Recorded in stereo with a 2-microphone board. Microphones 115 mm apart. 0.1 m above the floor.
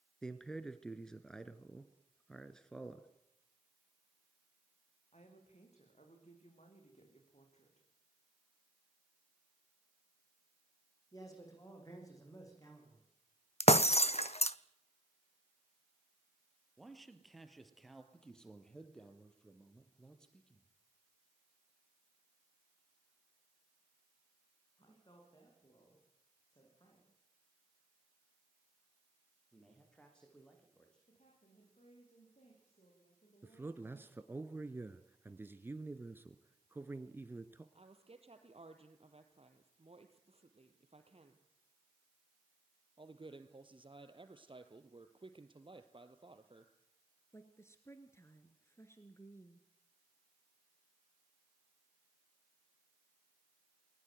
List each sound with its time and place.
0.2 s a man speaking: 5° left (ahead or behind), 1.3 m
5.1 s a woman speaking: 80° left, 8 m
11.1 s a man speaking: 30° left (ahead or behind), 8 m
13.6 s breaking glass: 70° left (ahead or behind), 0.6 m
16.8 s a man speaking: centre (ahead or behind), 2.5 m
18.1 s a man speaking: 5° left (ahead or behind), 3 m
24.8 s a woman speaking: 40° left (ahead or behind), 8.5 m
29.5 s a man speaking: 10° left (ahead or behind), 8 m
31.1 s a woman speaking: 75° left (ahead or behind), 9 m
33.4 s a man speaking: 20° right (ahead or behind), 1.2 m
37.8 s a woman speaking: 65° right (ahead or behind), 3 m
43.0 s a man speaking: 50° right (ahead or behind), 2.0 m
47.3 s a woman speaking: 25° left (ahead or behind), 1.8 m